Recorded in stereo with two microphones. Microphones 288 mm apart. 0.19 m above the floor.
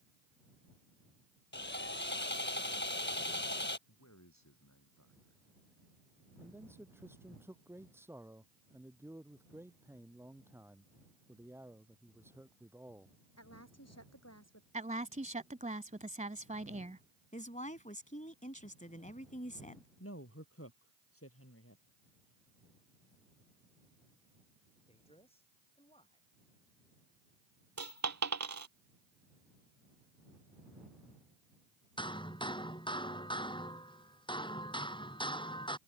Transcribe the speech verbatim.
Where is his manufacture? And then Sir Tristram took great sorrow, and endured with great pain long time, for the arrow that he was hurt withal. At last he shut the glass with At last he shut the glass with a satisfied air. His wife was keenly interested in everything he said. No, her cook, said Henriette. Dangerous? And why?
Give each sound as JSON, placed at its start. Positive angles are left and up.
{"t": 1.5, "sound": "sawing", "side_deg": 40}
{"t": 3.9, "sound": "a man speaking", "side_deg": 75}
{"t": 6.4, "sound": "a man speaking", "side_deg": -10}
{"t": 13.4, "sound": "a woman speaking", "side_deg": 65}
{"t": 14.7, "sound": "a woman speaking", "side_deg": -25}
{"t": 17.3, "sound": "a woman speaking", "side_deg": 25}
{"t": 20.0, "sound": "a woman speaking", "side_deg": 55}
{"t": 24.9, "sound": "a man speaking", "side_deg": 20}
{"t": 27.8, "sound": "a dropped coin", "side_deg": -75}
{"t": 32.0, "sound": "hammering", "side_deg": 15}